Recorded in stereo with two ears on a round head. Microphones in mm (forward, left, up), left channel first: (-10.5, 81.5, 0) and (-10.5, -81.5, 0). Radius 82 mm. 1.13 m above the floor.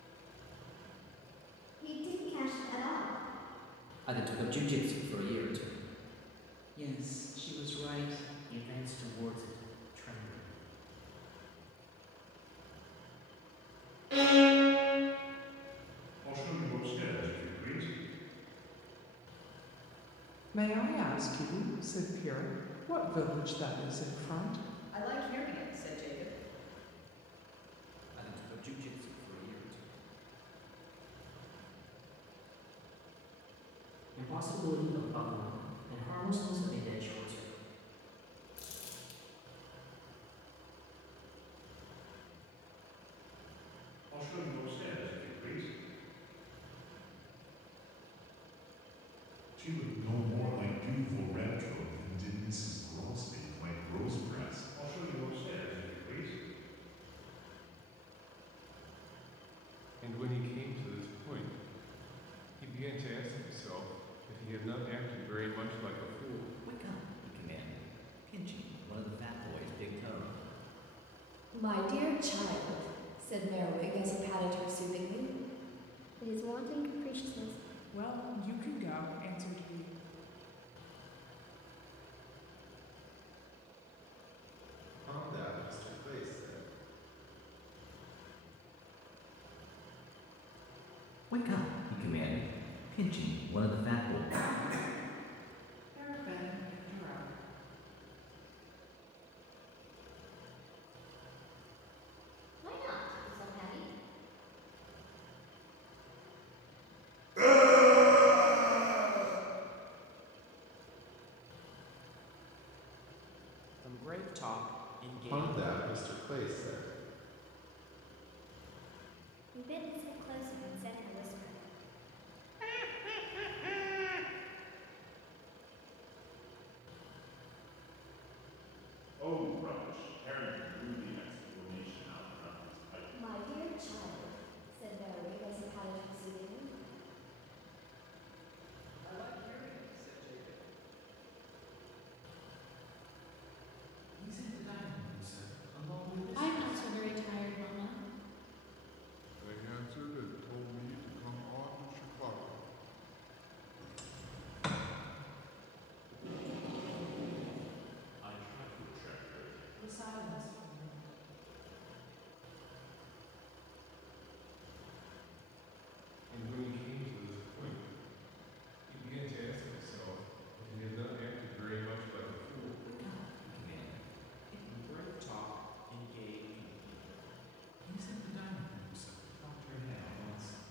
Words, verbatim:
He didn't cash it at all. I then took up jiu-jitsu for a year or two. Yes, she was right. He advanced towards it, trembling. I'll show you upstairs, if you please. May I ask you, said Pierre, what village that is in front? I like hearing it, said Jacob. I then took up jiu-jitsu for a year or two. Impossibility of buckling and harmlessness of a dead short circuit. I'll show you upstairs, if you please. She would no more like beautiful retro than did Missus Grosbeak like Rosegrass. I'll show you upstairs, if you please. And when he came to this point, he began to ask himself if he had not acted very much like a fool. Wake up, he commanded, pinching one of the fat boy's big toes. My dear child, said Merriwig as he patted her soothingly. It is wanting capriciousness. Well, you can go, answered he. Calm down, Mister Place said. Wake up, he commanded, pinching one of the fat boys. Arabella picked her up. Why not? It's so heavy. From grave talk in game. Calm down, Mister Place said. He bent his head closer and said in a whisper. Oh, rubbish. Harrington drew the explanation out from his pipe. My dear child, said Merriwig as he patted her soothingly. I like hearing it, said Jacob. He's in the dining room, sir, along with this. I'm not so very tired, Mama. They answered and told me to come on to Chicago. I tried to check it. The silence. And when he came to this point, he began to ask himself if he had not acted very much like a fool. Wake up, he commanded. In grave talk in gay evening. He's in the dining room, sir. Doctor Hale wants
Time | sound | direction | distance
1.8 | a woman speaking | 30° left (ahead or behind) | 1.7 m
4.1 | a man speaking | 30° right (ahead or behind) | 0.9 m
6.8 | a woman speaking | 5° left (ahead or behind) | 0.9 m
8.5 | a man speaking | 15° left (ahead or behind) | 1.0 m
14.1 | a violin | 65° right (ahead or behind) | 1.6 m
16.2 | a man speaking | 65° right (ahead or behind) | 2 m
20.5 | a woman speaking | 25° left (ahead or behind) | 0.6 m
24.9 | a woman speaking | 45° left (ahead or behind) | 0.9 m
28.1 | a man speaking | 50° right (ahead or behind) | 0.8 m
34.2 | a man speaking | 40° right (ahead or behind) | 1.3 m
38.6 | crumpling | 85° left | 1.0 m
44.1 | a man speaking | 80° right | 2 m
49.6 | a man speaking | 60° right (ahead or behind) | 1.9 m
54.8 | a man speaking | 35° right (ahead or behind) | 1.7 m
60.0 | a man speaking | 10° right (ahead or behind) | 0.8 m
66.7 | a man speaking | 40° right (ahead or behind) | 0.7 m
71.5 | a woman speaking | 45° right (ahead or behind) | 0.9 m
76.2 | a woman speaking | 10° left (ahead or behind) | 0.6 m
77.9 | a woman speaking | 45° left (ahead or behind) | 0.6 m
84.9 | a man speaking | 40° right (ahead or behind) | 1.4 m
91.3 | a man speaking | 75° left (ahead or behind) | 0.6 m
94.3 | a cough | 75° right (ahead or behind) | 2.0 m
96.0 | a woman speaking | 30° right (ahead or behind) | 1.2 m
102.6 | a woman speaking | 5° right (ahead or behind) | 1.3 m
107.4 | a shout | 40° right (ahead or behind) | 0.8 m
113.8 | a woman speaking | centre (ahead or behind) | 0.6 m
115.2 | a man speaking | 25° right (ahead or behind) | 0.5 m
119.5 | a woman speaking | 35° right (ahead or behind) | 0.6 m
122.6 | laughter | 5° right (ahead or behind) | 0.7 m
129.2 | a man speaking | 20° right (ahead or behind) | 1.0 m
133.1 | a woman speaking | 5° right (ahead or behind) | 0.7 m
139.0 | a woman speaking | 35° right (ahead or behind) | 1.4 m
144.2 | a man speaking | 15° right (ahead or behind) | 2 m
146.3 | a woman speaking | 30° left (ahead or behind) | 0.7 m
149.4 | a man speaking | 65° left (ahead or behind) | 0.6 m
153.8 | a sliding door | centre (ahead or behind) | 0.5 m
156.1 | tape being pulled | 70° right (ahead or behind) | 0.7 m
158.2 | a man speaking | 75° right (ahead or behind) | 2.0 m
159.8 | a woman speaking | 20° right (ahead or behind) | 2 m
166.3 | a man speaking | 70° right (ahead or behind) | 1.9 m
172.8 | a man speaking | 55° left (ahead or behind) | 1.5 m
174.7 | a woman speaking | 45° left (ahead or behind) | 0.6 m
177.9 | a man speaking | 60° left (ahead or behind) | 0.9 m
179.2 | a man speaking | centre (ahead or behind) | 2 m